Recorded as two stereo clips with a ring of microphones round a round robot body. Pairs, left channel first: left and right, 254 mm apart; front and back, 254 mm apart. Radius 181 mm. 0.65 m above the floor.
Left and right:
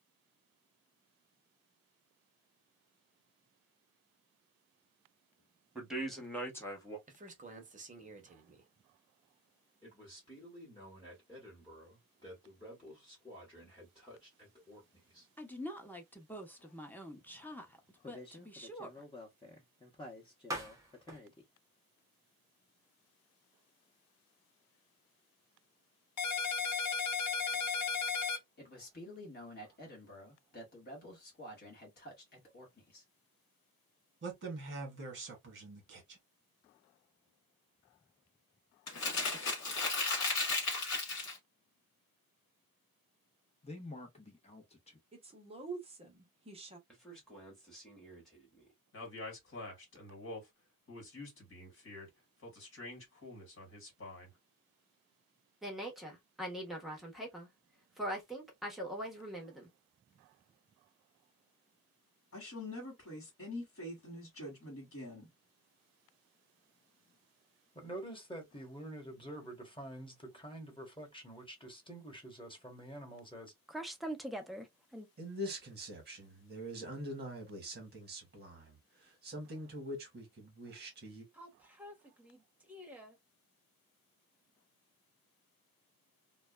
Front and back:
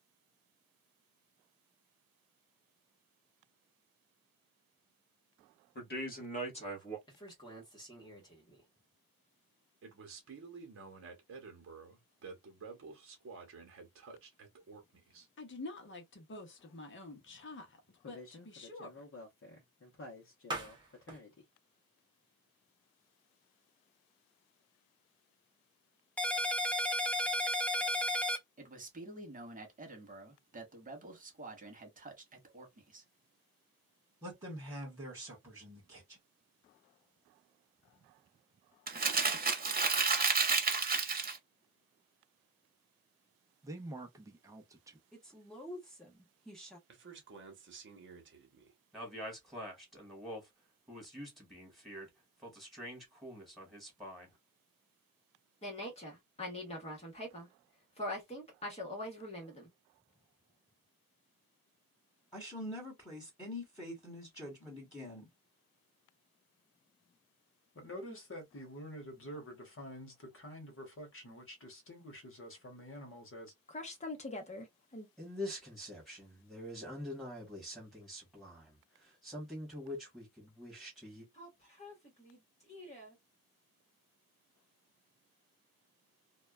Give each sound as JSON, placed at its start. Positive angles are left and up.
{"t": 5.8, "sound": "a man speaking", "azimuth_deg": -5, "distance_m": 1.2}
{"t": 7.1, "sound": "a man speaking", "azimuth_deg": -60, "distance_m": 0.9}
{"t": 9.8, "sound": "a man speaking", "azimuth_deg": 165, "distance_m": 1.0}
{"t": 15.4, "sound": "a woman speaking", "azimuth_deg": 10, "distance_m": 0.7}
{"t": 18.0, "sound": "a man speaking", "azimuth_deg": 20, "distance_m": 0.8}
{"t": 20.5, "sound": "a door slam", "azimuth_deg": -145, "distance_m": 0.6}
{"t": 26.2, "sound": "a ringtone", "azimuth_deg": 85, "distance_m": 0.7}
{"t": 28.6, "sound": "a man speaking", "azimuth_deg": 130, "distance_m": 1.3}
{"t": 34.2, "sound": "a man speaking", "azimuth_deg": -100, "distance_m": 1.3}
{"t": 38.9, "sound": "crumpling", "azimuth_deg": 125, "distance_m": 1.0}
{"t": 43.6, "sound": "a man speaking", "azimuth_deg": 115, "distance_m": 0.6}
{"t": 45.1, "sound": "a woman speaking", "azimuth_deg": -85, "distance_m": 0.8}
{"t": 46.9, "sound": "a man speaking", "azimuth_deg": 180, "distance_m": 1.0}
{"t": 48.9, "sound": "a man speaking", "azimuth_deg": 90, "distance_m": 1.6}
{"t": 55.6, "sound": "a woman speaking", "azimuth_deg": 0, "distance_m": 1.0}
{"t": 62.3, "sound": "a woman speaking", "azimuth_deg": 70, "distance_m": 1.4}
{"t": 67.8, "sound": "a man speaking", "azimuth_deg": 20, "distance_m": 1.2}
{"t": 73.7, "sound": "a woman speaking", "azimuth_deg": 0, "distance_m": 0.6}
{"t": 75.2, "sound": "a man speaking", "azimuth_deg": -90, "distance_m": 1.4}
{"t": 81.3, "sound": "a woman speaking", "azimuth_deg": -15, "distance_m": 1.1}